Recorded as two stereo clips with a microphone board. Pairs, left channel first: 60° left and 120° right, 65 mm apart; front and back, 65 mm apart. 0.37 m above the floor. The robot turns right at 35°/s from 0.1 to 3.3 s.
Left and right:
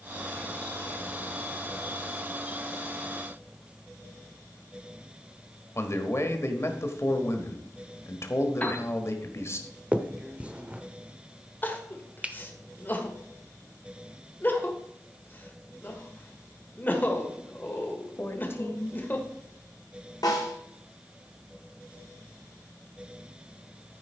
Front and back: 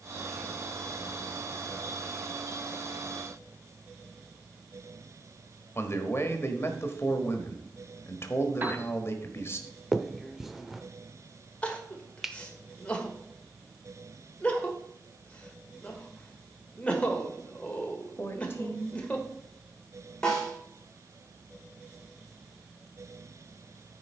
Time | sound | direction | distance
5.8 | a man speaking | 35° left | 1.3 m
8.6 | a piano | 125° left | 1.9 m
9.9 | a finger snap | 100° right | 0.7 m
11.6 | crying | 50° left | 1.4 m
18.2 | a woman speaking | 30° left | 1.5 m
20.2 | a snare drum | 80° left | 4 m